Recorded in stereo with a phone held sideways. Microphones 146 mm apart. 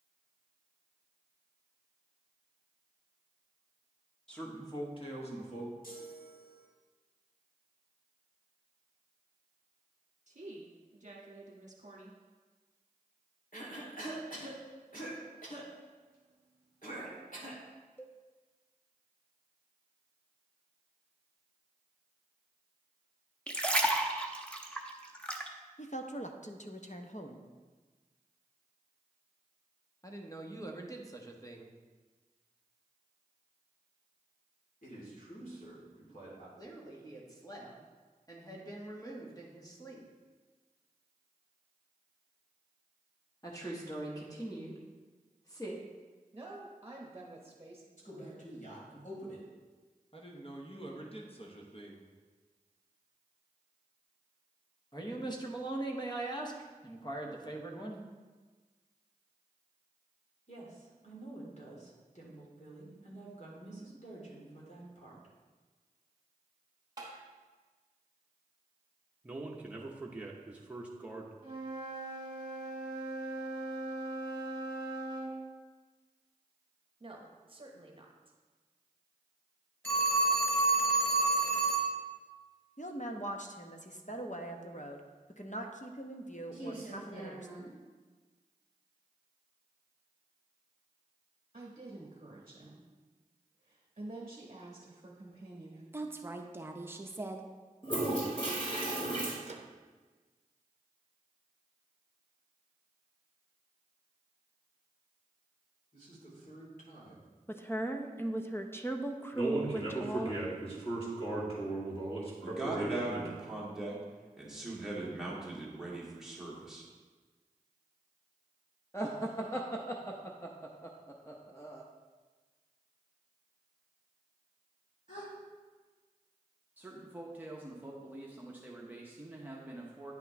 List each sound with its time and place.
4.3 s a man speaking: 5° left (ahead or behind), 0.9 m; by 5.7 s 55° left (ahead or behind), 1.8 m
5.8 s a chime: 75° left (ahead or behind), 1.5 m
10.3 s a woman speaking: 55° right (ahead or behind), 1.2 m
13.5 s a cough: 70° left (ahead or behind), 2 m
18.0 s a cowbell: 15° left (ahead or behind), 0.6 m
23.5 s a splash: 10° left (ahead or behind), 0.6 m
25.8 s a woman speaking: 55° left (ahead or behind), 0.6 m
30.0 s a man speaking: 20° left (ahead or behind), 0.8 m
34.8 s a man speaking: 70° left (ahead or behind), 2.5 m
36.6 s a woman speaking: 25° left (ahead or behind), 1.4 m
43.4 s a woman speaking: 25° left (ahead or behind), 0.9 m
46.3 s a woman speaking: 15° right (ahead or behind), 0.9 m
48.0 s a man speaking: 60° left (ahead or behind), 3.5 m
50.1 s a man speaking: 40° left (ahead or behind), 0.9 m
54.9 s a man speaking: 30° left (ahead or behind), 0.9 m
60.5 s a woman speaking: 50° left (ahead or behind), 1.9 m
67.0 s tapping: 25° right (ahead or behind), 2 m
69.2 s a man speaking: 10° right (ahead or behind), 0.7 m
71.4 s a flute: 40° right (ahead or behind), 1.7 m
77.0 s a woman speaking: 35° right (ahead or behind), 1.0 m
79.8 s a phone ringing: 15° left (ahead or behind), 3 m
82.8 s a woman speaking: 55° left (ahead or behind), 0.6 m
86.5 s a woman speaking: 70° left (ahead or behind), 3 m
91.5 s a woman speaking: 45° right (ahead or behind), 1.0 m
95.9 s a woman speaking: 15° right (ahead or behind), 0.6 m
97.8 s a toilet flushing: 35° left (ahead or behind), 3 m
99.4 s a microwave: 45° right (ahead or behind), 0.6 m
105.9 s a man speaking: 70° left (ahead or behind), 3 m
107.5 s a woman speaking: 15° left (ahead or behind), 0.5 m
109.3 s a man speaking: 40° left (ahead or behind), 2.0 m
112.4 s a man speaking: 5° right (ahead or behind), 1.7 m
118.9 s laughter: 20° left (ahead or behind), 0.6 m
125.1 s a gasp: 60° left (ahead or behind), 1.6 m
126.8 s a man speaking: 10° right (ahead or behind), 0.8 m